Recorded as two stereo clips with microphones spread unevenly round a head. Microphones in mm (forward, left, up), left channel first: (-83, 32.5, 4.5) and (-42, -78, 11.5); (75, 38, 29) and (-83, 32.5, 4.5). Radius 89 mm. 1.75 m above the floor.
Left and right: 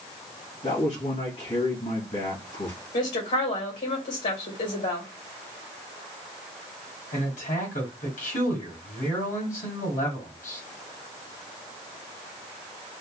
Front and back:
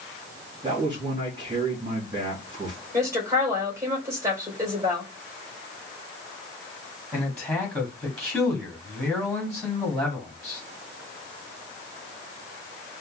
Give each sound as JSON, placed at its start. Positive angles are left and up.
{"t": 0.6, "sound": "a man speaking", "azimuth_deg": 120, "distance_m": 2.0}
{"t": 2.9, "sound": "a woman speaking", "azimuth_deg": 110, "distance_m": 2.5}
{"t": 7.1, "sound": "a man speaking", "azimuth_deg": 90, "distance_m": 1.9}